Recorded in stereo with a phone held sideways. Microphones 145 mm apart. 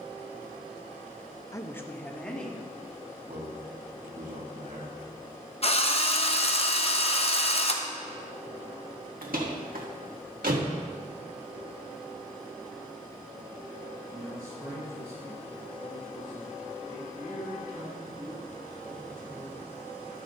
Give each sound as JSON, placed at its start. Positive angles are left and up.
{"t": 1.5, "sound": "a woman speaking", "side_deg": 20, "distance_m": 0.6}
{"t": 3.3, "sound": "a man speaking", "side_deg": -65, "distance_m": 2.0}
{"t": 5.6, "sound": "a drill", "side_deg": 45, "distance_m": 0.8}
{"t": 9.2, "sound": "a door slam", "side_deg": -80, "distance_m": 1.4}
{"t": 14.1, "sound": "a man speaking", "side_deg": 5, "distance_m": 4.5}
{"t": 17.2, "sound": "a man speaking", "side_deg": -20, "distance_m": 2.0}